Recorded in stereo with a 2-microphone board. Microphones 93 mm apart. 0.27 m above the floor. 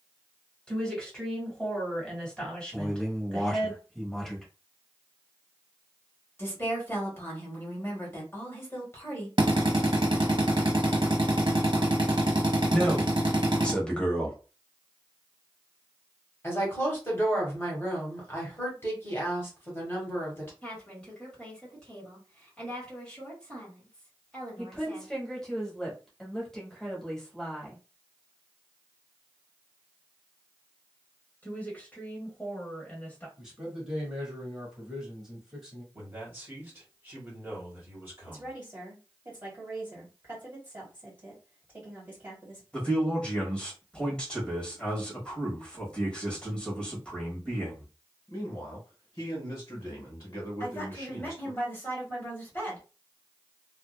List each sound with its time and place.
0.7 s a woman speaking: 10° left (ahead or behind), 1.4 m
2.7 s a man speaking: 5° left (ahead or behind), 1.0 m
6.4 s a woman speaking: 25° left (ahead or behind), 1.2 m
9.4 s a drill: 60° right (ahead or behind), 1.0 m
12.7 s a man speaking: 10° left (ahead or behind), 0.9 m
16.4 s a woman speaking: 25° left (ahead or behind), 1.3 m
20.6 s a woman speaking: 10° left (ahead or behind), 1.6 m
24.6 s a woman speaking: 5° left (ahead or behind), 1.1 m
31.4 s a woman speaking: 20° left (ahead or behind), 0.9 m
33.4 s a man speaking: 5° right (ahead or behind), 1.2 m
35.9 s a man speaking: 20° right (ahead or behind), 1.7 m
38.2 s a woman speaking: 20° right (ahead or behind), 1.7 m
42.7 s a man speaking: 10° left (ahead or behind), 1.2 m
48.3 s a man speaking: 35° left (ahead or behind), 1.1 m
50.6 s a woman speaking: 25° left (ahead or behind), 1.4 m